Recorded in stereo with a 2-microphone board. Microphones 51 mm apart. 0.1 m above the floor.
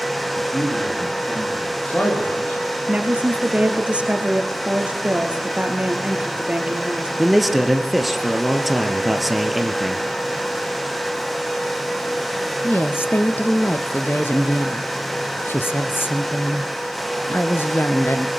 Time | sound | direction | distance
0.3 | a man speaking | 25° left (ahead or behind) | 8.5 m
2.9 | a woman speaking | 20° right (ahead or behind) | 3 m
7.2 | a man speaking | centre (ahead or behind) | 2.5 m
12.6 | a woman speaking | 45° left (ahead or behind) | 1.5 m